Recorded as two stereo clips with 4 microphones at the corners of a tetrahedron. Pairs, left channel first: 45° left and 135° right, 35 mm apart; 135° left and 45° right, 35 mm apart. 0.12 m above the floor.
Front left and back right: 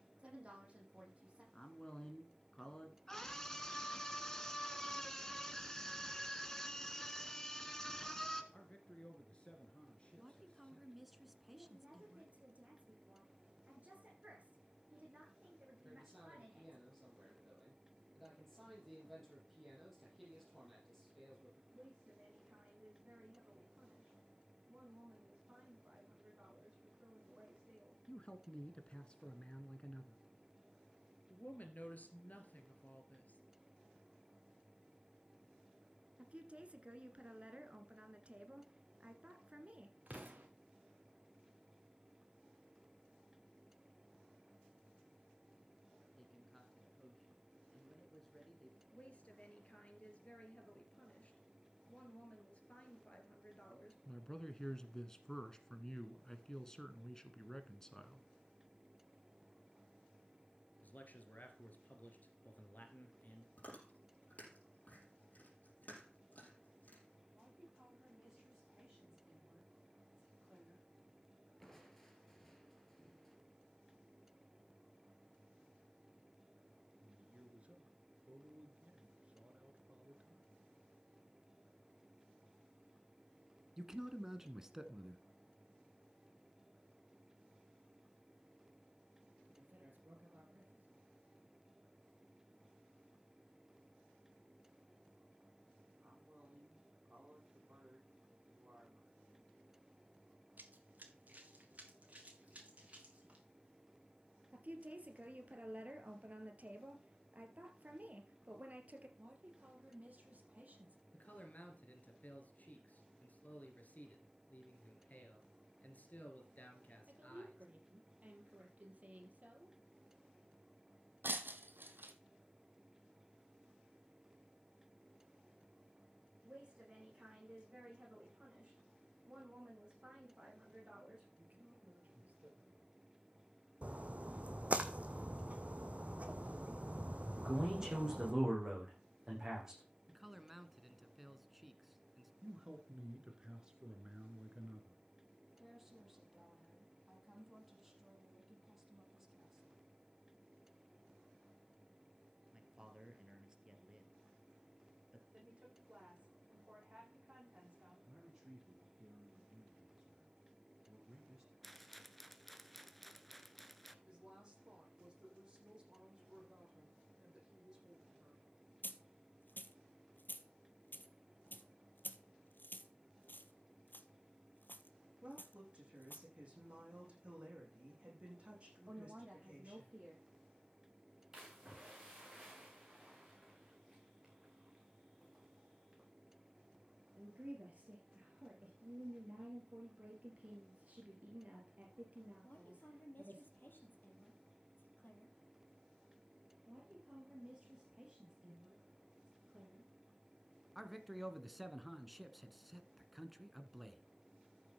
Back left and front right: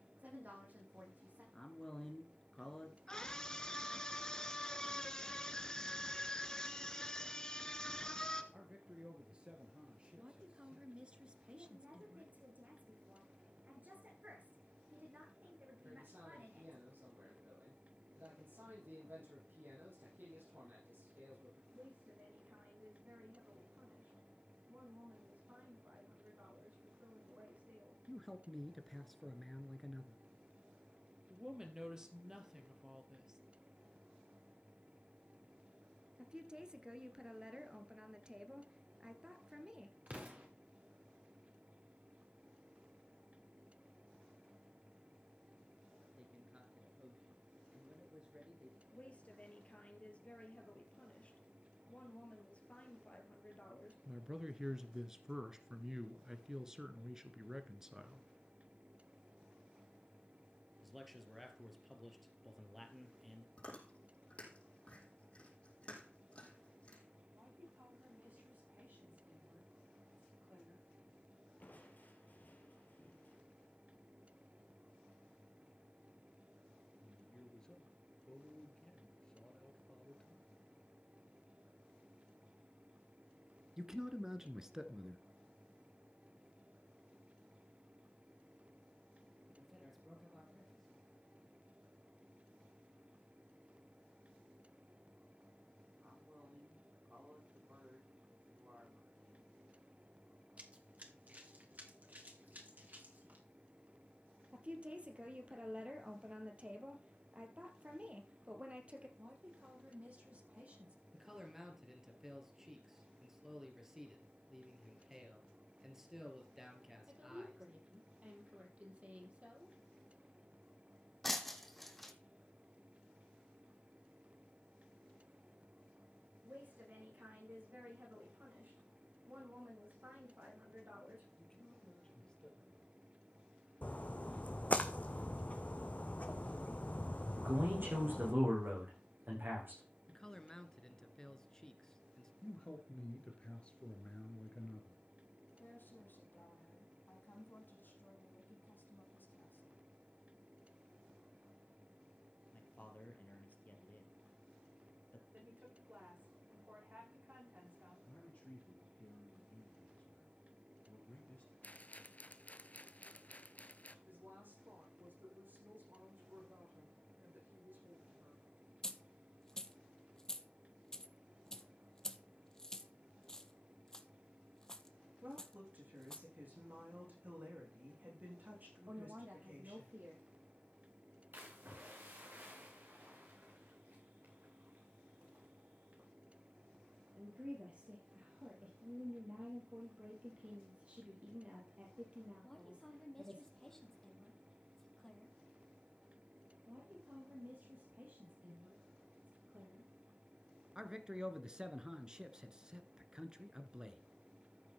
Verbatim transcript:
seven dollars and forty-two cents. I'm willing. Call it. Our victory over the seven Han ships. Why do you call her Mistress Patience? I've never been to a dance before, and just at first, he did not think there would be much fun in it. There's a piano somewhere in the building. That consigned the inventor of pianos to hideous torment as scales were. Waste of any kind is very heavily punished. One woman was fined five hundred dollars for throwing away scales. You helped me to pass for a man like another. The woman noticed nothing of all this. A few days ago, you put a letter open on the table. I thought for me. They concocted a potion, and when it was ready, they... Waste of any kind is very heavily punished. One woman was fined five hundred dollars. My brother hears of this first from you. I feel certain we shall be reconciled. His lectures were afterwards published both in Latin and... Why do you call her Mistress Patience, Edward? Claire. The year was up. Photo again. Sought out Father Time. You cannot imagine my stepmother. The Confederates broke up our purpose. I'm willing. Follow the bird to our mind. A few days ago, you put a letter open on the table. I thought for me, but when I took it... Why do you call her Mistress Patience? The color mounted into Phil's cheeks and slowly receded, leaving him pale, and still with downcast eyes. I am correct in saying so. Waste of any kind is very heavily punished. One woman was fined five hundred dollars. Gawain chose the lower road and passed. The color mounted into Phil's cheeks. And you helped me to pass for a man like another. Fair sir, said Galahad, I come for to destroy the wicked custom of this castle. My father and Ernest yet lived. But then he took the glass and poured half the contents out. I retreated with care and beauty for a great distance. His last thought was that Lucille's arms were about him, and that he was holding her. Ralph looked at her as if his mild hilarity had been touched with mystification. Onuanda has no fear. And grieve, I say, for her, if you and your nine and forty brave companions should be eaten up at fifty mouthfuls. Why do you call her Mistress Patience, Edward? Said Claire. Why do you call her Mistress Patience, Edward? Said Claire. Our victory over the seven Han ships had set the country ablaze.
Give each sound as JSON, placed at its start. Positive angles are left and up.
{"t": 0.2, "sound": "a woman speaking", "azimuth_deg": -80, "distance_m": 6.5}
{"t": 1.5, "sound": "a man speaking", "azimuth_deg": 80, "distance_m": 1.3}
{"t": 3.1, "sound": "a scream", "azimuth_deg": 105, "distance_m": 1.6}
{"t": 8.5, "sound": "a man speaking", "azimuth_deg": 0, "distance_m": 1.6}
{"t": 10.2, "sound": "a woman speaking", "azimuth_deg": -50, "distance_m": 1.2}
{"t": 11.5, "sound": "a woman speaking", "azimuth_deg": -85, "distance_m": 8.0}
{"t": 15.8, "sound": "a man speaking", "azimuth_deg": -45, "distance_m": 5.5}
{"t": 21.7, "sound": "a woman speaking", "azimuth_deg": -90, "distance_m": 7.0}
{"t": 28.1, "sound": "a man speaking", "azimuth_deg": 50, "distance_m": 1.1}
{"t": 31.3, "sound": "a woman speaking", "azimuth_deg": 20, "distance_m": 2.0}
{"t": 36.2, "sound": "a woman speaking", "azimuth_deg": -100, "distance_m": 1.5}
{"t": 40.1, "sound": "an explosion", "azimuth_deg": -90, "distance_m": 3.0}
{"t": 46.2, "sound": "a man speaking", "azimuth_deg": -25, "distance_m": 1.7}
{"t": 48.9, "sound": "a woman speaking", "azimuth_deg": 90, "distance_m": 3.0}
{"t": 54.0, "sound": "a man speaking", "azimuth_deg": 0, "distance_m": 1.1}
{"t": 60.8, "sound": "a man speaking", "azimuth_deg": 40, "distance_m": 2.5}
{"t": 63.6, "sound": "chewing", "azimuth_deg": 85, "distance_m": 4.5}
{"t": 67.3, "sound": "a woman speaking", "azimuth_deg": -60, "distance_m": 8.5}
{"t": 71.6, "sound": "crushing", "azimuth_deg": 125, "distance_m": 2.5}
{"t": 77.0, "sound": "a man speaking", "azimuth_deg": -170, "distance_m": 1.9}
{"t": 83.8, "sound": "a man speaking", "azimuth_deg": -85, "distance_m": 1.1}
{"t": 89.5, "sound": "a man speaking", "azimuth_deg": -130, "distance_m": 3.0}
{"t": 96.0, "sound": "a man speaking", "azimuth_deg": -90, "distance_m": 5.5}
{"t": 100.6, "sound": "running footsteps", "azimuth_deg": -100, "distance_m": 2.0}
{"t": 104.5, "sound": "a woman speaking", "azimuth_deg": -95, "distance_m": 2.5}
{"t": 109.2, "sound": "a woman speaking", "azimuth_deg": -90, "distance_m": 4.5}
{"t": 111.1, "sound": "a man speaking", "azimuth_deg": 30, "distance_m": 2.5}
{"t": 117.1, "sound": "a woman speaking", "azimuth_deg": -90, "distance_m": 4.0}
{"t": 121.2, "sound": "breaking glass", "azimuth_deg": -140, "distance_m": 1.3}
{"t": 126.4, "sound": "a woman speaking", "azimuth_deg": -70, "distance_m": 7.5}
{"t": 131.4, "sound": "a man speaking", "azimuth_deg": -165, "distance_m": 3.5}
{"t": 133.8, "sound": "a splash", "azimuth_deg": 180, "distance_m": 1.2}
{"t": 137.4, "sound": "a man speaking", "azimuth_deg": -60, "distance_m": 6.5}
{"t": 140.1, "sound": "a man speaking", "azimuth_deg": 145, "distance_m": 1.1}
{"t": 142.4, "sound": "a man speaking", "azimuth_deg": 170, "distance_m": 2.0}
{"t": 145.6, "sound": "a woman speaking", "azimuth_deg": 140, "distance_m": 5.0}
{"t": 152.5, "sound": "a man speaking", "azimuth_deg": 160, "distance_m": 2.5}
{"t": 155.3, "sound": "a woman speaking", "azimuth_deg": -80, "distance_m": 7.0}
{"t": 158.1, "sound": "a man speaking", "azimuth_deg": 150, "distance_m": 3.0}
{"t": 161.6, "sound": "a rattle", "azimuth_deg": 130, "distance_m": 0.9}
{"t": 164.1, "sound": "a woman speaking", "azimuth_deg": -70, "distance_m": 7.0}
{"t": 168.8, "sound": "a dropped coin", "azimuth_deg": 60, "distance_m": 0.8}
{"t": 175.2, "sound": "a woman speaking", "azimuth_deg": -80, "distance_m": 6.5}
{"t": 178.9, "sound": "a woman speaking", "azimuth_deg": -70, "distance_m": 8.5}
{"t": 181.3, "sound": "a splash", "azimuth_deg": -60, "distance_m": 4.0}
{"t": 187.2, "sound": "a woman speaking", "azimuth_deg": -95, "distance_m": 3.0}
{"t": 192.4, "sound": "a woman speaking", "azimuth_deg": 60, "distance_m": 3.0}
{"t": 196.7, "sound": "a woman speaking", "azimuth_deg": -65, "distance_m": 3.0}
{"t": 200.8, "sound": "a man speaking", "azimuth_deg": -45, "distance_m": 1.1}